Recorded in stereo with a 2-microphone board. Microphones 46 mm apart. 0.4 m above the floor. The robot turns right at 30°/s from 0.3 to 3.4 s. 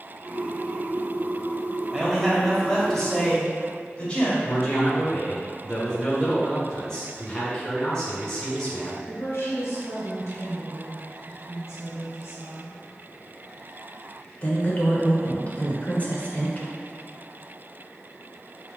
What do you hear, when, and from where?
1.9 s a man speaking: 15° right, 2.0 m; by 4.3 s 30° left, 2.0 m
4.4 s a man speaking: 15° left (ahead or behind), 1.2 m
9.1 s a woman speaking: 70° left (ahead or behind), 2 m
14.4 s a woman speaking: 35° left (ahead or behind), 1.6 m